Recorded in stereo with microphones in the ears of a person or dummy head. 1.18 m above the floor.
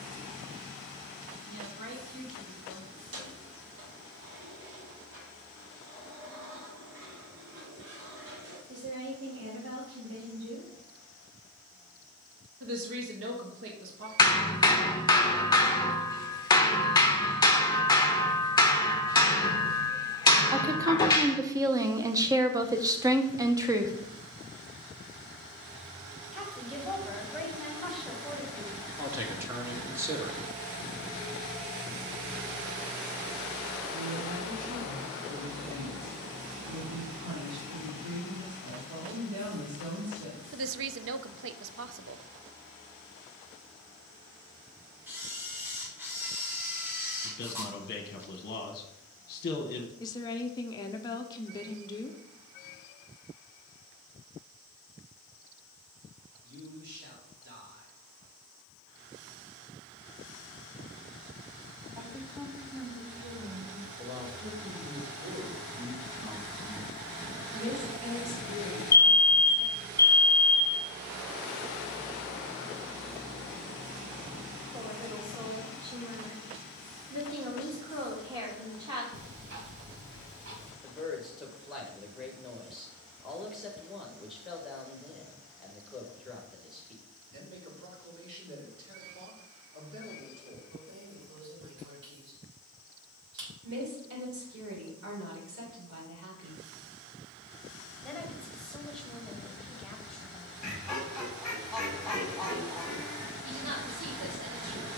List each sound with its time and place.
1.5 s a woman speaking: 50° right (ahead or behind), 2.5 m
3.0 s keys jangling: 80° right, 2 m
8.7 s a woman speaking: 80° right, 2.5 m
12.6 s a woman speaking: 75° right (ahead or behind), 1.2 m
14.2 s hammering: 20° left (ahead or behind), 0.6 m
20.5 s a woman speaking: 20° right (ahead or behind), 0.6 m
26.3 s a woman speaking: centre (ahead or behind), 2 m
29.0 s a man speaking: 15° right (ahead or behind), 0.8 m
33.9 s a woman speaking: 60° right (ahead or behind), 2.5 m
40.5 s a woman speaking: 70° right (ahead or behind), 0.5 m
45.1 s a camera shutter: 15° right (ahead or behind), 1.4 m
47.2 s a man speaking: 55° left (ahead or behind), 0.9 m
50.0 s a woman speaking: 20° left (ahead or behind), 0.5 m
56.4 s a man speaking: 60° right (ahead or behind), 3 m
62.0 s a woman speaking: 25° right (ahead or behind), 1.2 m
64.0 s a man speaking: 55° right (ahead or behind), 2.5 m
67.5 s a woman speaking: 55° right (ahead or behind), 4 m
68.9 s a fire alarm: 15° left (ahead or behind), 1.3 m
74.7 s a woman speaking: 25° right (ahead or behind), 2.5 m
79.1 s ticking: 75° right (ahead or behind), 3 m
80.8 s a man speaking: centre (ahead or behind), 1.3 m
87.3 s a man speaking: 85° right, 3 m
90.7 s keys jangling: 85° right, 3 m
93.6 s a woman speaking: 80° right, 3.5 m
98.0 s a woman speaking: 5° left (ahead or behind), 1.5 m
100.6 s laughter: centre (ahead or behind), 2 m
103.4 s a woman speaking: 80° right, 3.5 m